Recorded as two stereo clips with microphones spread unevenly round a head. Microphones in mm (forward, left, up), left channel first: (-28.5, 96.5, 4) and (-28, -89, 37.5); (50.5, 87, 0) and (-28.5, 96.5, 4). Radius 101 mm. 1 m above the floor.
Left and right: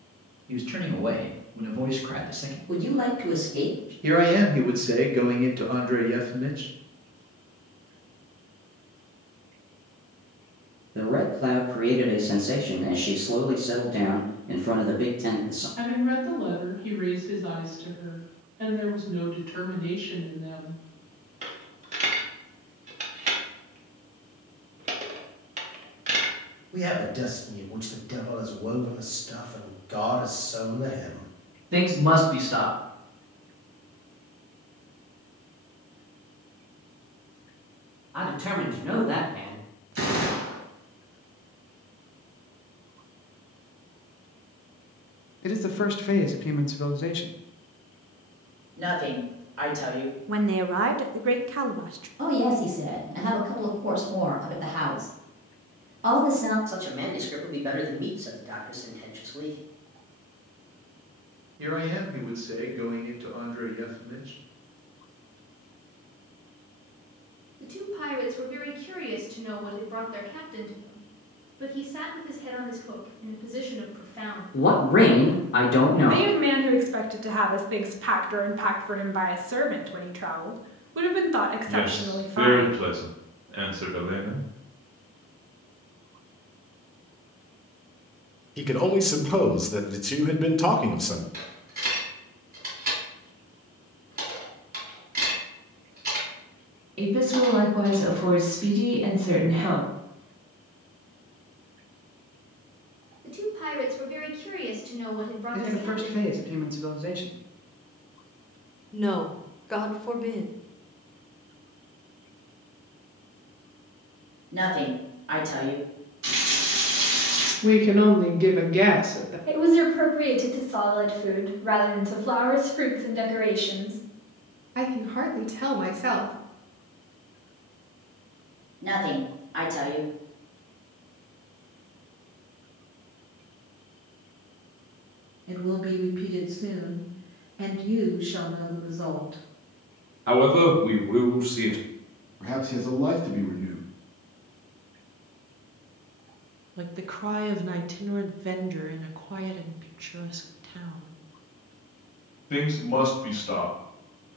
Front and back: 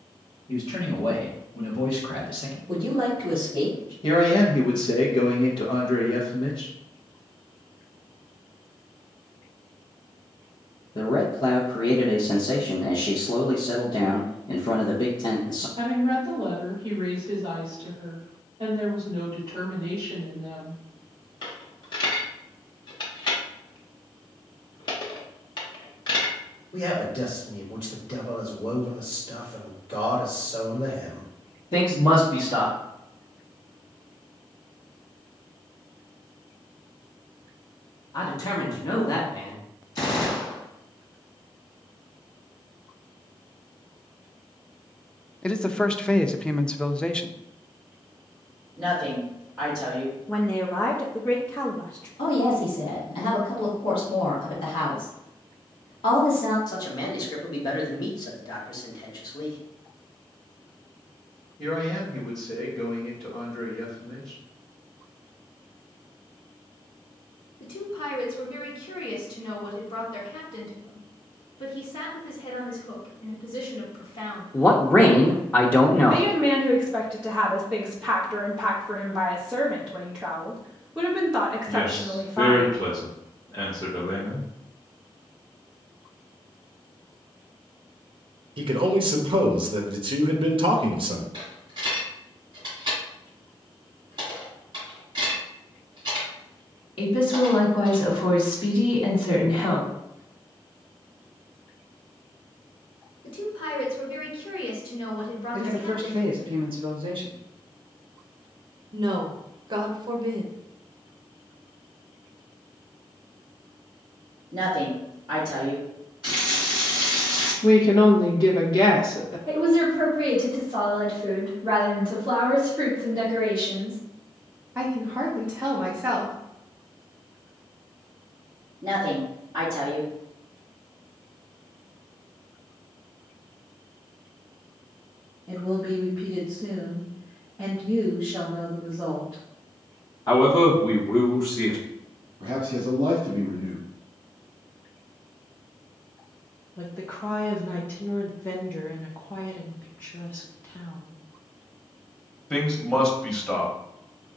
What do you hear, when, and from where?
0.5 s a man speaking: 70° right, 1.4 m; by 2.6 s 20° right, 1.5 m
2.7 s a woman speaking: 135° right, 2.5 m
4.0 s a man speaking: 40° right, 0.9 m
10.9 s a man speaking: 40° right, 0.9 m
15.8 s a woman speaking: 130° right, 2 m
21.4 s a dropped coin: 45° right, 0.6 m
26.7 s a man speaking: 45° right, 1.9 m
31.7 s a man speaking: 50° right, 1.8 m
38.1 s a man speaking: 5° left, 1.1 m
40.0 s a gunshot: 75° right, 2 m
45.4 s a man speaking: 75° left, 0.6 m
48.8 s a woman speaking: 100° right, 2.5 m
50.3 s a woman speaking: 85° right, 0.5 m
52.2 s a woman speaking: 35° right, 1.5 m
56.7 s a man speaking: 10° right, 1.2 m
61.6 s a man speaking: 90° right, 1.6 m
67.6 s a woman speaking: 20° right, 1.3 m
74.5 s a man speaking: 65° left, 0.8 m
76.1 s a woman speaking: 105° right, 0.9 m
81.7 s a man speaking: 70° right, 0.7 m
88.6 s a man speaking: 175° left, 0.8 m
91.3 s a dropped coin: 125° right, 2.5 m
97.0 s a woman speaking: 25° right, 1.4 m
103.2 s a woman speaking: 20° right, 1.6 m
105.5 s a man speaking: 175° right, 1.6 m
108.9 s a woman speaking: 170° left, 0.9 m
114.5 s a woman speaking: 115° right, 2 m
116.2 s a running tap: 105° right, 2.5 m
117.6 s a woman speaking: 45° right, 1.0 m
119.5 s a woman speaking: 110° right, 1.9 m
124.8 s a woman speaking: 110° right, 0.9 m
128.8 s a woman speaking: 115° right, 2 m
135.5 s a woman speaking: 100° right, 1.0 m
140.3 s a man speaking: 50° right, 1.1 m
142.4 s a man speaking: 175° right, 1.4 m
146.8 s a woman speaking: 70° right, 0.6 m
152.5 s a man speaking: 75° left, 1.2 m